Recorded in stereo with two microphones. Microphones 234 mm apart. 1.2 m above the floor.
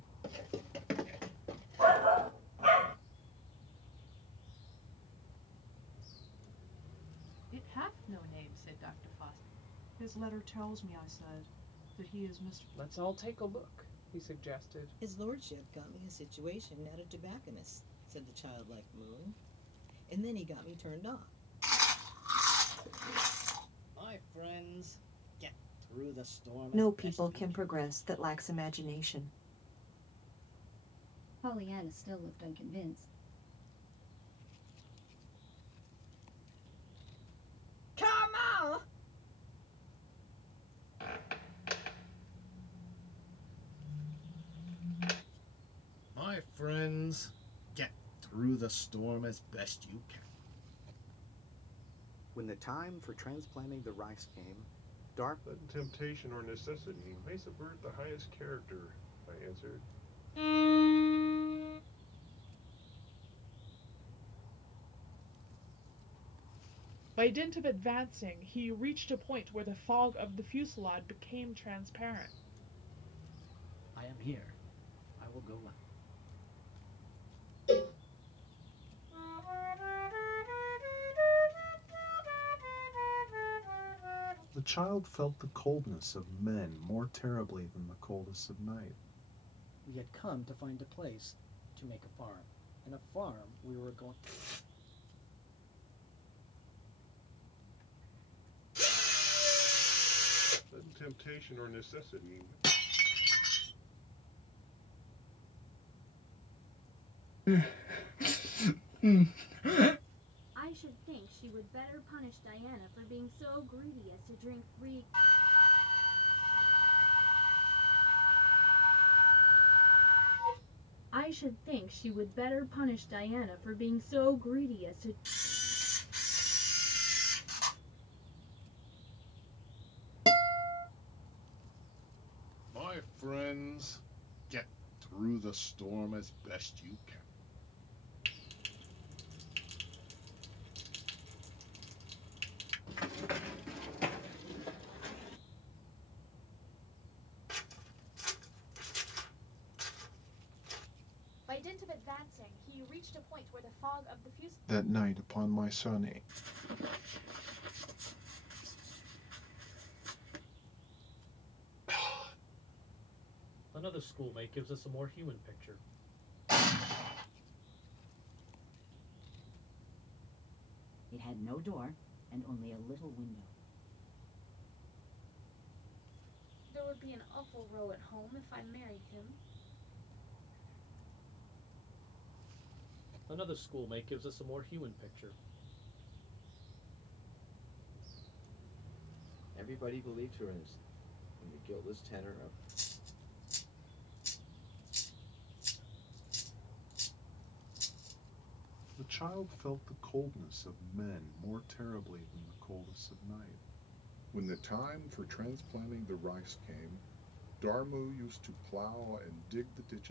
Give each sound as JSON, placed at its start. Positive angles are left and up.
{"t": 0.2, "sound": "footsteps", "side_deg": -20, "distance_m": 1.2}
{"t": 1.8, "sound": "a shout", "side_deg": -30, "distance_m": 0.8}
{"t": 7.5, "sound": "a woman speaking", "side_deg": 65, "distance_m": 1.0}
{"t": 10.0, "sound": "a woman speaking", "side_deg": -5, "distance_m": 1.4}
{"t": 12.8, "sound": "a woman speaking", "side_deg": 20, "distance_m": 0.8}
{"t": 15.0, "sound": "a man speaking", "side_deg": -30, "distance_m": 0.6}
{"t": 21.6, "sound": "chewing", "side_deg": -10, "distance_m": 1.8}
{"t": 23.9, "sound": "a man speaking", "side_deg": -30, "distance_m": 0.7}
{"t": 26.7, "sound": "a woman speaking", "side_deg": 10, "distance_m": 1.0}
{"t": 31.4, "sound": "a woman speaking", "side_deg": -35, "distance_m": 1.1}
{"t": 38.0, "sound": "a shout", "side_deg": 5, "distance_m": 1.2}
{"t": 41.0, "sound": "a squeak", "side_deg": 40, "distance_m": 1.5}
{"t": 46.1, "sound": "a man speaking", "side_deg": 70, "distance_m": 0.8}
{"t": 52.4, "sound": "a man speaking", "side_deg": 15, "distance_m": 0.6}
{"t": 55.5, "sound": "a man speaking", "side_deg": -15, "distance_m": 1.3}
{"t": 60.4, "sound": "a violin", "side_deg": 30, "distance_m": 0.5}
{"t": 67.2, "sound": "a woman speaking", "side_deg": -35, "distance_m": 0.6}
{"t": 74.0, "sound": "a man speaking", "side_deg": 45, "distance_m": 0.9}
{"t": 77.7, "sound": "a cowbell", "side_deg": 55, "distance_m": 1.1}
{"t": 79.1, "sound": "a flute", "side_deg": -10, "distance_m": 1.5}
{"t": 84.5, "sound": "a man speaking", "side_deg": 15, "distance_m": 1.1}
{"t": 89.8, "sound": "a man speaking", "side_deg": 20, "distance_m": 0.5}
{"t": 94.2, "sound": "tearing paper", "side_deg": -5, "distance_m": 1.3}
{"t": 98.8, "sound": "a drill", "side_deg": 45, "distance_m": 1.0}
{"t": 100.7, "sound": "a man speaking", "side_deg": 50, "distance_m": 1.1}
{"t": 102.6, "sound": "dishes clattering", "side_deg": 20, "distance_m": 0.9}
{"t": 107.5, "sound": "crying", "side_deg": 35, "distance_m": 0.7}
{"t": 110.5, "sound": "a woman speaking", "side_deg": -70, "distance_m": 0.5}
{"t": 115.1, "sound": "a flute", "side_deg": 20, "distance_m": 1.1}
{"t": 121.1, "sound": "a woman speaking", "side_deg": 60, "distance_m": 1.0}
{"t": 125.2, "sound": "a camera shutter", "side_deg": 45, "distance_m": 1.2}
{"t": 130.3, "sound": "a guitar", "side_deg": -15, "distance_m": 0.7}
{"t": 132.7, "sound": "a man speaking", "side_deg": -5, "distance_m": 1.0}
{"t": 138.2, "sound": "frying", "side_deg": -25, "distance_m": 0.6}
{"t": 142.9, "sound": "running footsteps", "side_deg": -20, "distance_m": 1.2}
{"t": 147.5, "sound": "scissors", "side_deg": 0, "distance_m": 1.2}
{"t": 151.5, "sound": "a woman speaking", "side_deg": -15, "distance_m": 1.1}
{"t": 154.7, "sound": "a man speaking", "side_deg": 0, "distance_m": 0.6}
{"t": 156.3, "sound": "a squeak", "side_deg": -65, "distance_m": 0.6}
{"t": 161.9, "sound": "breathing", "side_deg": -5, "distance_m": 1.2}
{"t": 163.7, "sound": "a man speaking", "side_deg": 0, "distance_m": 1.2}
{"t": 166.5, "sound": "an explosion", "side_deg": -15, "distance_m": 1.5}
{"t": 171.1, "sound": "a man speaking", "side_deg": 5, "distance_m": 0.7}
{"t": 176.7, "sound": "a woman speaking", "side_deg": 50, "distance_m": 1.1}
{"t": 183.3, "sound": "a man speaking", "side_deg": -20, "distance_m": 0.7}
{"t": 189.6, "sound": "a man speaking", "side_deg": 25, "distance_m": 1.1}
{"t": 192.7, "sound": "a dropped coin", "side_deg": 10, "distance_m": 0.9}
{"t": 199.0, "sound": "a man speaking", "side_deg": -5, "distance_m": 1.1}
{"t": 204.3, "sound": "a man speaking", "side_deg": -50, "distance_m": 0.6}